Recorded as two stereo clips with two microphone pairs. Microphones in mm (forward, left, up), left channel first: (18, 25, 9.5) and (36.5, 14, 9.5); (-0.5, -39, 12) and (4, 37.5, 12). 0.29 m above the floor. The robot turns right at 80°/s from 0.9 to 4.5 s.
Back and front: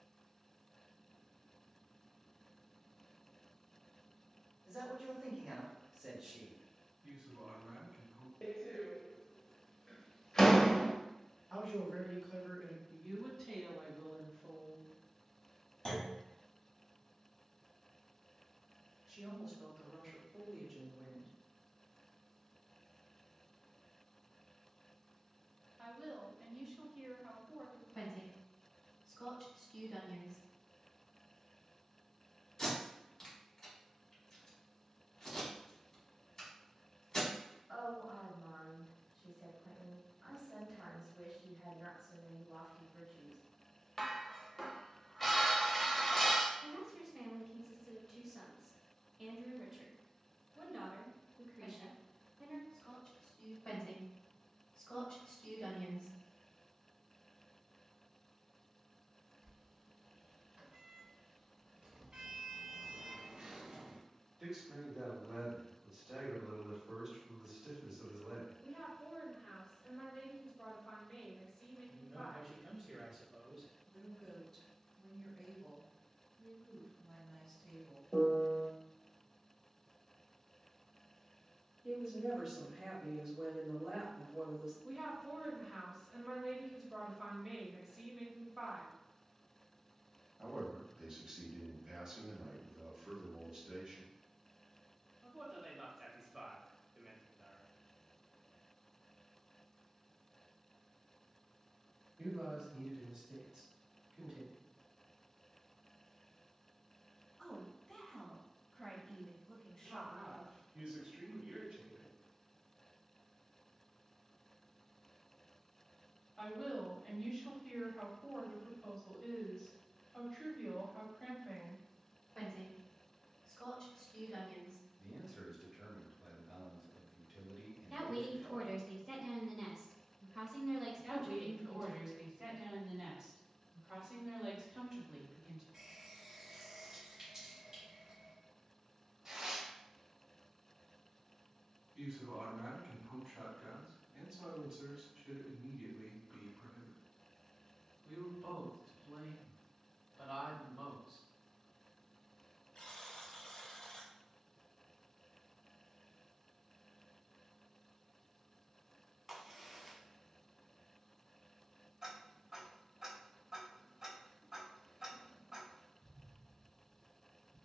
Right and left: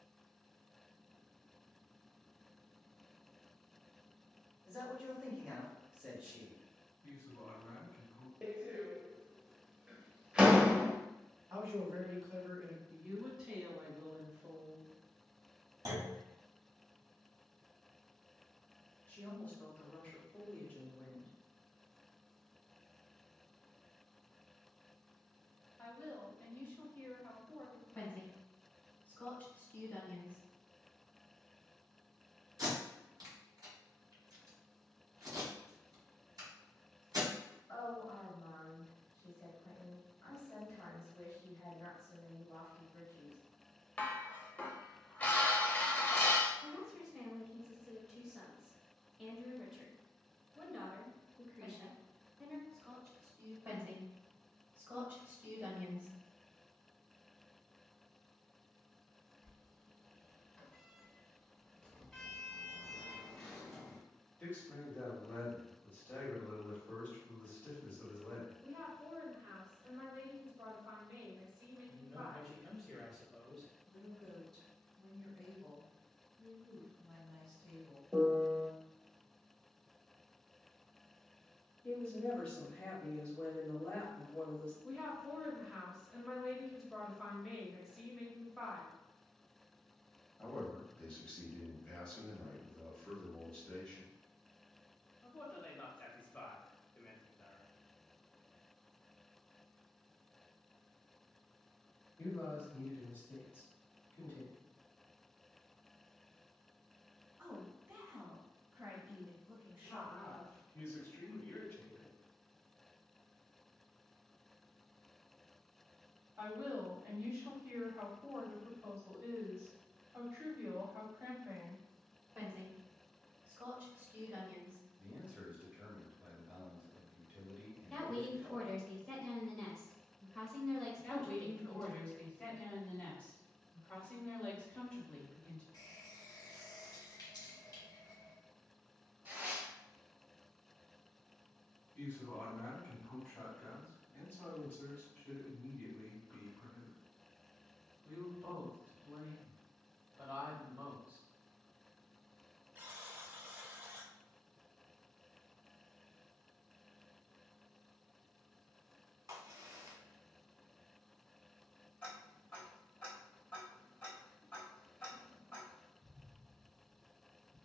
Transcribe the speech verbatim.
"Is that what you're thinking of?" said she. Use of automatic and take two. I was your very clever and you would tail my villain foe. She almost felt the rush of foliage in the wind. I will, and you shall hear how forth it came. twenty. Scotch stewed onions. "Oh, Armand," she said quaintly, "I sometimes wish you had not so many lofty virtues." The master's family consisted of two sons, Andrew and Richard, one daughter, Lucretia, and her Scotch stewed twenty. Scotch stewed onions. Dick strained down gladly, but staggered a little at first from the stiffness of his leg. "We have four in the house, and my lady has brought a fine maid. I see you making five." "You know how she comes here, I suppose." "Little goat, when you're able, remove my nice table." It was never so happy as when in the lap of one of those. "We have four in the house, and my lady has brought a fine maid. I see you making five." However, they succeeded in passing the night without further molestation. "What are they not satisfied?" demanded Clara. New laws needed in the States. Continue. "Oh, Belle!" cried Edith, looking shocked. "Shut up. He is extremely irritated." "I will, and you shall hear how poor the proposal is. How trivial, how cramping." twenty. Scotch stewed onions. The answer is determined by the balance of futility and... Without waiting for orders, they sat down in the nest, and crossing their legs Without waiting for orders, they sat down in the nest, and crossing their legs comfortably, began to... Use of automatic and pump shotguns and silencers should immediately be prohibited. "We were both to blame, but I the most."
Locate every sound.
4.7 s a man speaking: 15° left, 1.2 m
7.0 s a man speaking: 45° right, 1.8 m
8.4 s a door slam: 140° left, 0.6 m
11.5 s a man speaking: 80° left, 1.9 m
12.9 s a woman speaking: 140° left, 0.9 m
15.8 s a clunk: 105° left, 1.0 m
19.1 s a woman speaking: 75° right, 0.9 m
25.8 s a woman speaking: 65° right, 1.1 m
27.9 s a woman speaking: 140° right, 1.1 m
32.6 s tape being pulled: 85° left, 1.4 m
37.7 s a woman speaking: 100° right, 1.9 m
44.0 s dishes clattering: 135° right, 0.6 m
46.6 s a woman speaking: 10° left, 0.9 m
51.6 s a woman speaking: 90° left, 1.6 m
53.6 s a woman speaking: 130° left, 1.4 m
59.4 s a sliding door: 15° right, 1.0 m
64.4 s a man speaking: 60° right, 1.5 m
68.6 s a woman speaking: 105° left, 1.9 m
71.8 s a man speaking: 5° right, 1.4 m
73.9 s a woman speaking: 170° right, 1.3 m
78.1 s a piano: 105° left, 0.6 m
81.8 s a woman speaking: 35° right, 1.3 m
84.8 s a woman speaking: straight ahead, 1.0 m
90.4 s a man speaking: 20° right, 1.6 m
95.2 s a man speaking: 70° right, 0.9 m
102.2 s a man speaking: 45° right, 1.7 m
107.4 s a woman speaking: 105° left, 1.2 m
109.8 s a woman speaking: 35° right, 1.7 m
116.4 s a woman speaking: 90° left, 1.7 m
122.3 s a woman speaking: 125° left, 1.5 m
125.0 s a man speaking: 35° left, 1.1 m
127.8 s a woman speaking: 15° right, 0.9 m
131.0 s a woman speaking: 30° right, 1.3 m
135.7 s a running tap: 90° right, 1.5 m
139.2 s tearing paper: 25° left, 1.0 m
141.9 s a man speaking: 45° right, 1.9 m
148.1 s a woman speaking: 80° left, 1.2 m
152.8 s a buzzer: 140° left, 0.6 m
159.3 s a crack: 55° left, 0.7 m
162.0 s ticking: 50° right, 1.5 m
166.0 s an explosion: 115° left, 1.0 m